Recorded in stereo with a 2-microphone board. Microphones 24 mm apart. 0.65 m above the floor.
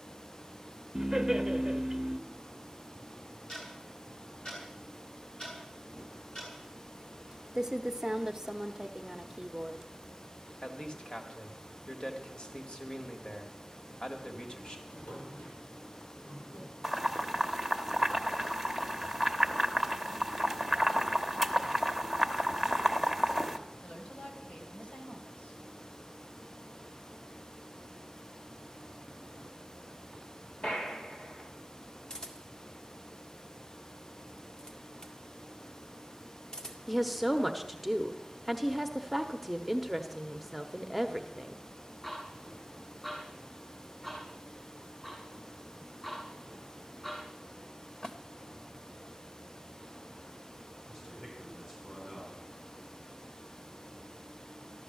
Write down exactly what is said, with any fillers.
This is the sound of someone typing on a keyboard. At least, Captain, your dead can sleep serenely there, out of the reach of sh- He has so much to do, and he has the faculty of interesting himself in everything. Mister Hickman has brought up.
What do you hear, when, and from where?
0.9 s laughter: 10° right (ahead or behind), 0.9 m
3.5 s ticking: 45° left (ahead or behind), 6.5 m
6.0 s typing on a keyboard: 20° right (ahead or behind), 0.8 m
10.6 s a man speaking: 35° left (ahead or behind), 1.8 m
14.9 s a drawer: 85° left, 7.5 m
16.8 s boiling: 5° right (ahead or behind), 1.1 m
23.8 s a woman speaking: 65° left (ahead or behind), 3.5 m
30.6 s a gunshot: 70° left (ahead or behind), 2.5 m
32.1 s a camera shutter: 30° left (ahead or behind), 1.8 m
36.9 s a woman speaking: centre (ahead or behind), 0.9 m
42.0 s ticking: 20° left (ahead or behind), 6.5 m
48.0 s a splash: 30° left (ahead or behind), 1.1 m
50.9 s a man speaking: 35° left (ahead or behind), 5.5 m